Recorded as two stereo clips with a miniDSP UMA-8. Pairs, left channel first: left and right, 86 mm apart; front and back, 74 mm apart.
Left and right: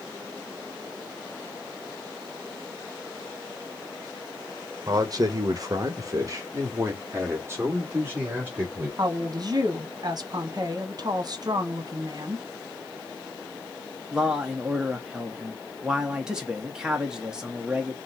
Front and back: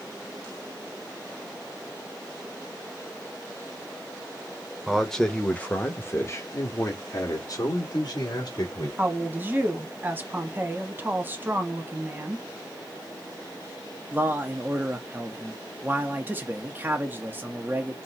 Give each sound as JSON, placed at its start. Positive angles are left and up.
{"t": 4.9, "sound": "a man speaking", "azimuth_deg": -95, "distance_m": 1.0}
{"t": 9.0, "sound": "a woman speaking", "azimuth_deg": -120, "distance_m": 1.0}
{"t": 14.1, "sound": "a man speaking", "azimuth_deg": -165, "distance_m": 0.8}